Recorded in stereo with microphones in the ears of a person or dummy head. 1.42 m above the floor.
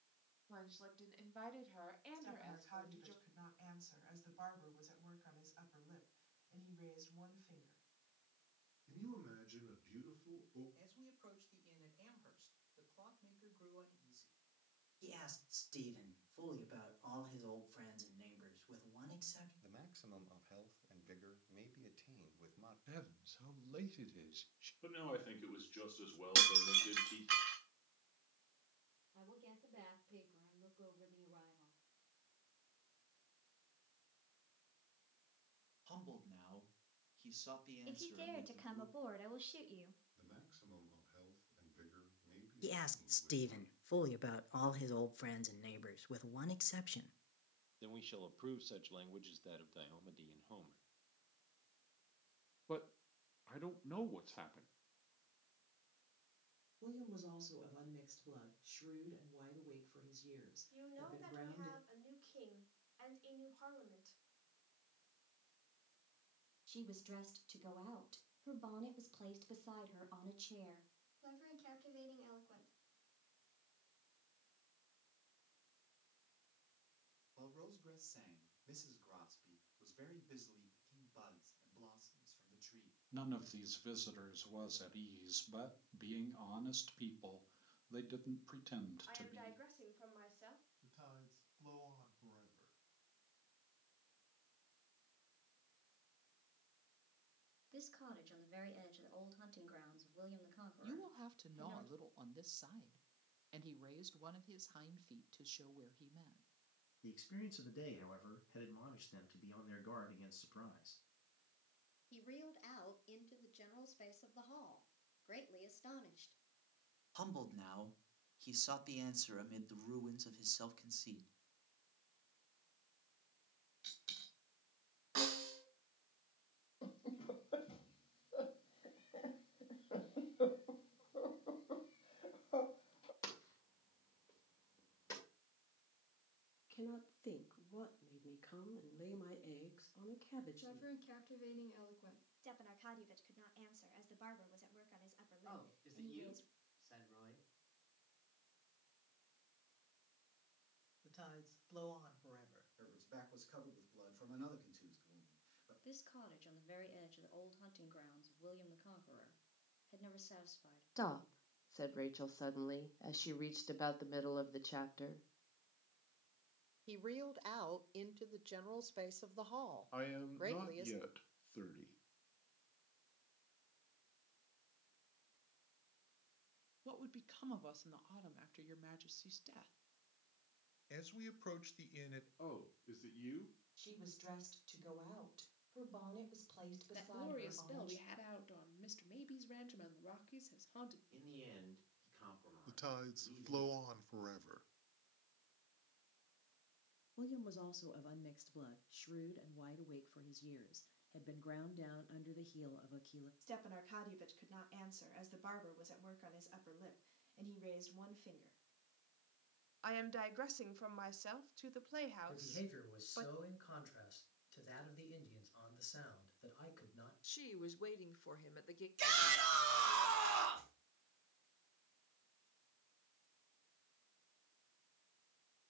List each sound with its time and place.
0.5 s a woman speaking: centre (ahead or behind), 2.5 m
2.1 s a woman speaking: 85° right, 7.5 m
8.9 s a man speaking: 70° right (ahead or behind), 5 m
10.8 s a man speaking: 85° right, 5.5 m
15.0 s a man speaking: 85° right, 5 m
19.6 s a man speaking: 50° right (ahead or behind), 1.2 m
22.9 s a man speaking: 50° right (ahead or behind), 1.3 m
24.8 s a man speaking: 10° left (ahead or behind), 3 m
26.4 s dishes clattering: 60° right (ahead or behind), 1.4 m
29.1 s a woman speaking: 65° right (ahead or behind), 6 m
35.9 s a man speaking: 40° right (ahead or behind), 2.5 m
37.9 s a woman speaking: 5° right (ahead or behind), 1.6 m
40.1 s a man speaking: 90° right, 7 m
42.6 s a man speaking: 60° left (ahead or behind), 0.5 m
47.8 s a man speaking: 30° right (ahead or behind), 1.0 m
52.7 s a man speaking: 5° left (ahead or behind), 0.6 m
56.8 s a woman speaking: 65° right (ahead or behind), 4.5 m
60.7 s a woman speaking: 85° right, 4 m
66.7 s a woman speaking: 35° right (ahead or behind), 3 m
71.2 s a woman speaking: 80° right, 5.5 m
77.4 s a man speaking: 85° right, 6 m
83.1 s a man speaking: 20° right (ahead or behind), 1.5 m
89.1 s a woman speaking: 10° right (ahead or behind), 3 m
90.8 s a man speaking: 60° right (ahead or behind), 1.8 m
97.7 s a woman speaking: 60° right (ahead or behind), 2.5 m
100.8 s a woman speaking: 25° right (ahead or behind), 0.9 m
107.0 s a man speaking: 80° left, 1.6 m
112.1 s a woman speaking: 40° left (ahead or behind), 1.4 m
117.2 s a man speaking: 80° right, 1.2 m
123.8 s a dropped coin: 70° right (ahead or behind), 2.5 m
125.2 s a snare drum: 55° right (ahead or behind), 3 m
126.8 s laughter: 30° left (ahead or behind), 0.7 m
133.2 s hammering: 20° left (ahead or behind), 2.5 m
136.7 s a woman speaking: 15° left (ahead or behind), 2 m
140.6 s a woman speaking: 65° left (ahead or behind), 2.0 m
142.4 s a woman speaking: 50° right (ahead or behind), 2 m
145.4 s a man speaking: 5° left (ahead or behind), 4 m
151.0 s a man speaking: centre (ahead or behind), 3 m
152.8 s a man speaking: 90° right, 6 m
155.8 s a woman speaking: 40° left (ahead or behind), 1.3 m
161.0 s a woman speaking: 20° left (ahead or behind), 0.9 m
166.9 s a woman speaking: 25° right (ahead or behind), 0.6 m
169.9 s a man speaking: 10° left (ahead or behind), 1.3 m
176.8 s a woman speaking: 40° right (ahead or behind), 1.0 m
180.9 s a man speaking: 55° left (ahead or behind), 0.7 m
182.4 s a man speaking: 45° left (ahead or behind), 1.2 m
183.8 s a woman speaking: 25° right (ahead or behind), 3.5 m
186.9 s a woman speaking: 40° left (ahead or behind), 1.1 m
191.1 s a man speaking: 80° right, 4 m
192.7 s a man speaking: 65° right (ahead or behind), 0.6 m
197.2 s a woman speaking: 70° left (ahead or behind), 0.5 m
203.4 s a woman speaking: 50° right (ahead or behind), 1.9 m
209.8 s a woman speaking: 80° right, 0.9 m
212.3 s a man speaking: 65° left (ahead or behind), 2.5 m
217.2 s a woman speaking: 65° left (ahead or behind), 0.8 m
219.0 s a shout: 80° right, 4.5 m